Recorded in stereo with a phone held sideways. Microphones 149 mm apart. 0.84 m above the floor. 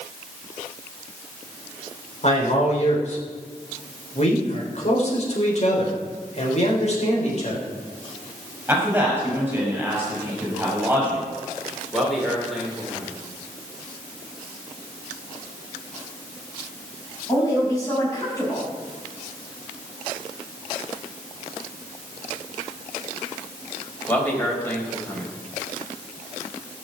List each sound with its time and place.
2.2 s a man speaking: 50° left (ahead or behind), 4 m
8.7 s a man speaking: 15° right (ahead or behind), 6 m
11.9 s a man speaking: centre (ahead or behind), 2.5 m
17.3 s a woman speaking: 25° left (ahead or behind), 6.5 m
24.1 s a man speaking: 10° left (ahead or behind), 3.5 m